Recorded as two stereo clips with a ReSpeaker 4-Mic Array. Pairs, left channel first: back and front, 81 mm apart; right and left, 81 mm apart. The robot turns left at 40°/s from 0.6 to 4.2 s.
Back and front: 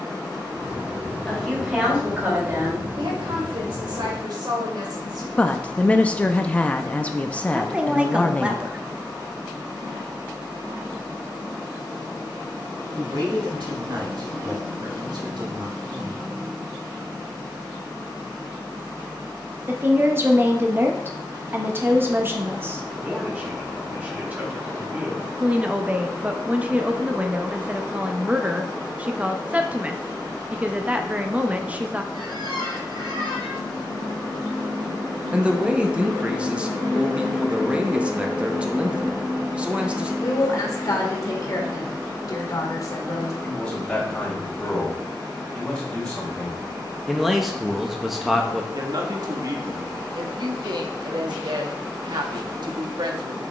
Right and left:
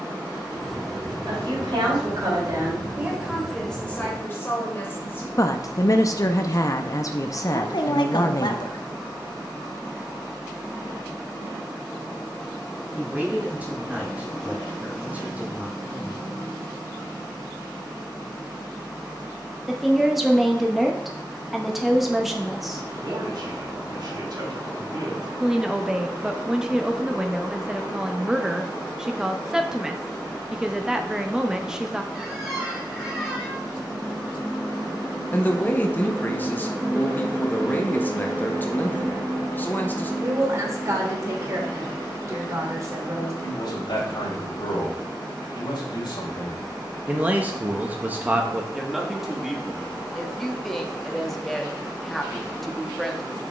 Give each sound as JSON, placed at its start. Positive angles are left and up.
{"t": 1.3, "sound": "a woman speaking", "azimuth_deg": 105, "distance_m": 4.5}
{"t": 3.0, "sound": "a woman speaking", "azimuth_deg": 20, "distance_m": 2.5}
{"t": 5.4, "sound": "a woman speaking", "azimuth_deg": -115, "distance_m": 0.5}
{"t": 7.5, "sound": "a woman speaking", "azimuth_deg": -75, "distance_m": 0.9}
{"t": 12.9, "sound": "a man speaking", "azimuth_deg": 20, "distance_m": 2.0}
{"t": 19.7, "sound": "a woman speaking", "azimuth_deg": 0, "distance_m": 0.9}
{"t": 23.0, "sound": "a man speaking", "azimuth_deg": 65, "distance_m": 1.7}
{"t": 25.4, "sound": "a woman speaking", "azimuth_deg": 25, "distance_m": 0.6}
{"t": 32.1, "sound": "a squeak", "azimuth_deg": 0, "distance_m": 2.5}
{"t": 35.3, "sound": "a man speaking", "azimuth_deg": -60, "distance_m": 0.8}
{"t": 40.2, "sound": "a woman speaking", "azimuth_deg": 140, "distance_m": 1.9}
{"t": 43.4, "sound": "a man speaking", "azimuth_deg": -100, "distance_m": 2.5}
{"t": 47.1, "sound": "a man speaking", "azimuth_deg": 80, "distance_m": 0.8}
{"t": 48.7, "sound": "a man speaking", "azimuth_deg": 5, "distance_m": 1.3}
{"t": 50.1, "sound": "a woman speaking", "azimuth_deg": -5, "distance_m": 1.0}